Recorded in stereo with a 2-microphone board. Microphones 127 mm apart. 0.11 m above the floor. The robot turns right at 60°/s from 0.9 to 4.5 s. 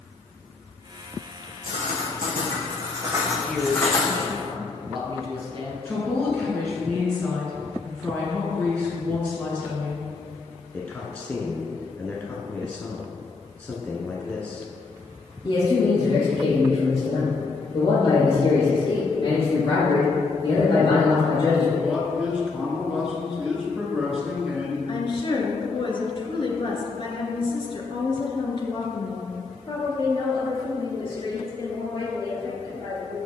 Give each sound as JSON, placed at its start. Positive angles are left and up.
{"t": 1.6, "sound": "writing", "azimuth_deg": -110, "distance_m": 1.8}
{"t": 3.3, "sound": "a man speaking", "azimuth_deg": 165, "distance_m": 1.9}
{"t": 5.8, "sound": "a woman speaking", "side_deg": 10, "distance_m": 1.6}
{"t": 10.7, "sound": "a man speaking", "side_deg": 10, "distance_m": 1.1}
{"t": 15.4, "sound": "a man speaking", "side_deg": 40, "distance_m": 2.5}
{"t": 21.8, "sound": "a man speaking", "side_deg": -5, "distance_m": 1.6}
{"t": 24.9, "sound": "a woman speaking", "side_deg": 40, "distance_m": 1.4}
{"t": 29.7, "sound": "a woman speaking", "side_deg": 40, "distance_m": 2.5}